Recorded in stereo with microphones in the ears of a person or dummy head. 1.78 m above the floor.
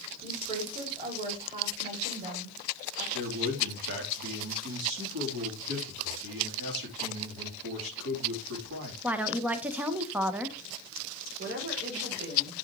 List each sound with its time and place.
0.2 s a woman speaking: 40° right (ahead or behind), 5.5 m
3.1 s a man speaking: 75° right (ahead or behind), 3 m
9.0 s a woman speaking: 10° right (ahead or behind), 0.8 m
11.4 s a woman speaking: 50° right (ahead or behind), 5.5 m